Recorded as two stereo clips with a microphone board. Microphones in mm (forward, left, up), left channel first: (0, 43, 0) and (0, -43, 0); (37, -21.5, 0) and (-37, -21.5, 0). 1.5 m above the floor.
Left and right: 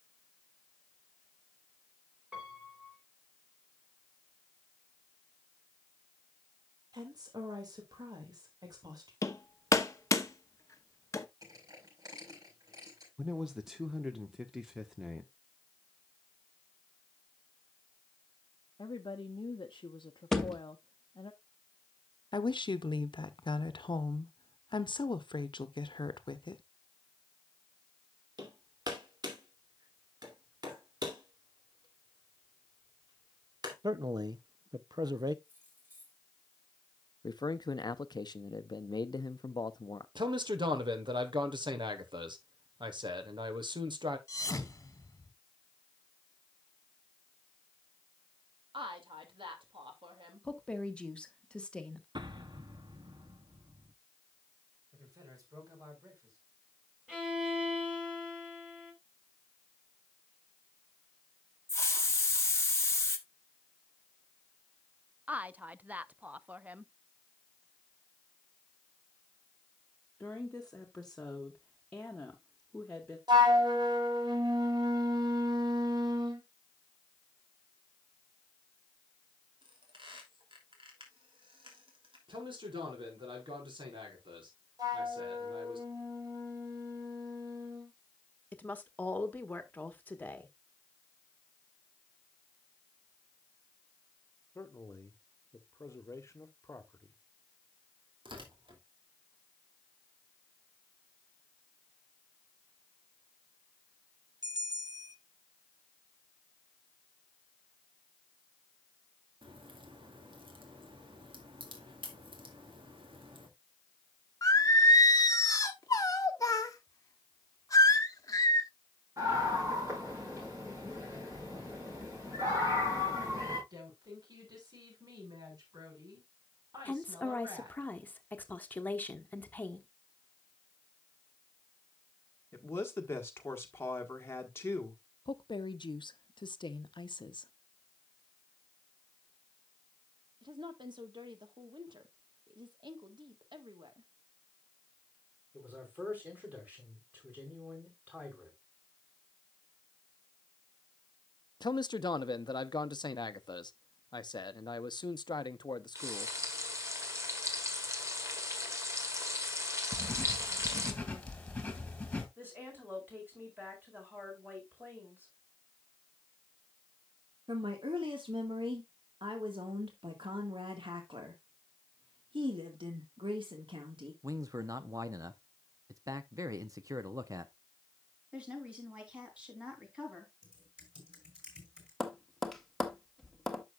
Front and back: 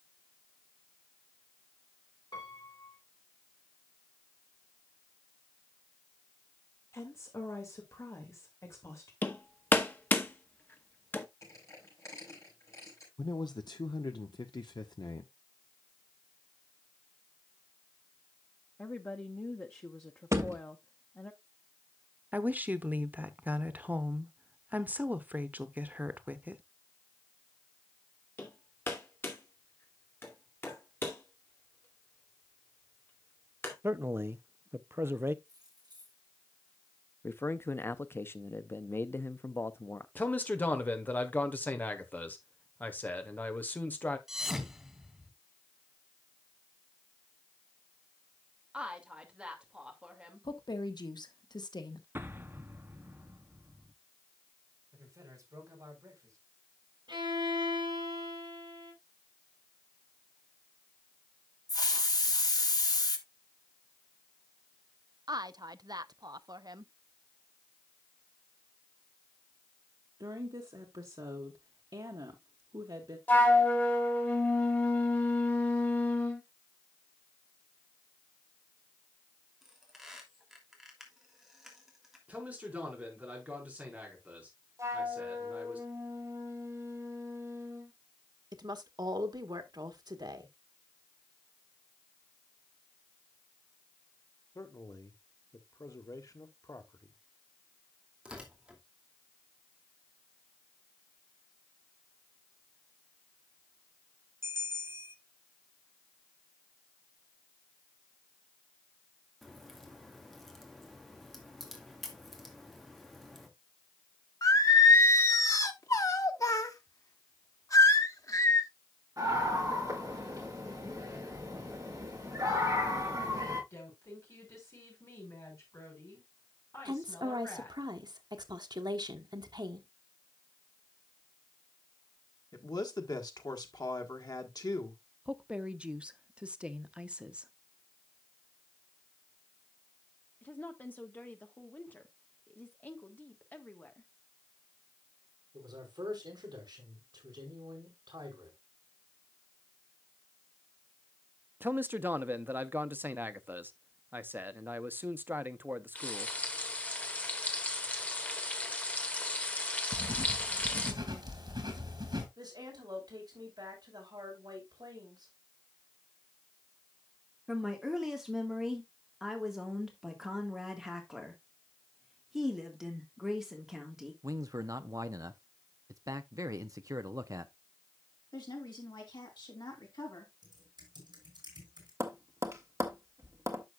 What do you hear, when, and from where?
2.3 s a piano: 15° right, 3 m
6.9 s a woman speaking: 50° right, 2.5 m
9.2 s hammering: 50° left, 0.9 m
11.4 s crushing: 45° right, 6 m
13.2 s a man speaking: 5° right, 0.7 m
18.8 s a woman speaking: 60° left, 0.7 m
20.3 s a thud: 175° left, 1.4 m
22.3 s a woman speaking: 115° left, 0.8 m
28.4 s hammering: 55° right, 2.5 m
33.8 s a man speaking: 125° right, 0.7 m
35.5 s keys jangling: 155° right, 5.5 m
37.2 s a man speaking: 55° left, 0.6 m
40.1 s a man speaking: 65° right, 1.2 m
44.3 s a thud: 95° left, 1.5 m
48.7 s a woman speaking: 105° right, 2.5 m
50.4 s a woman speaking: 10° left, 1.2 m
52.1 s an explosion: 120° right, 0.8 m
54.9 s a man speaking: 135° right, 4.5 m
57.1 s a violin: 170° right, 5.5 m
61.7 s a hiss: 30° left, 1.1 m
65.3 s a woman speaking: 160° right, 0.6 m
70.2 s a woman speaking: 170° left, 1.3 m
73.3 s a flute: 65° right, 1.9 m
79.6 s a squeak: 90° right, 3 m
82.3 s a man speaking: 110° right, 5 m
84.8 s a flute: 135° right, 2.5 m
88.5 s a woman speaking: 160° left, 1.3 m
94.5 s a man speaking: 35° left, 1.2 m
98.2 s tearing paper: 105° right, 2.5 m
104.4 s a bell: 125° right, 0.8 m
109.4 s a crack: 85° right, 1.8 m
114.4 s singing: 40° left, 1.0 m
119.2 s a scream: 140° right, 6 m
123.7 s a woman speaking: 50° right, 6 m
126.8 s a woman speaking: 160° left, 1.1 m
132.5 s a man speaking: 30° left, 1.4 m
135.2 s a woman speaking: 105° left, 0.7 m
140.4 s a woman speaking: 65° right, 1.4 m
145.5 s a man speaking: 160° right, 5 m
151.6 s a man speaking: 120° left, 0.6 m
155.9 s frying: 60° right, 1.5 m
159.9 s writing: 165° left, 2 m
162.4 s a woman speaking: 155° right, 5.5 m
167.5 s a woman speaking: 95° right, 1.6 m
174.2 s a man speaking: 140° right, 0.6 m
178.3 s a woman speaking: 15° right, 3.5 m
180.4 s typing on a keyboard: 170° right, 5.5 m
182.0 s tapping: 175° left, 1.2 m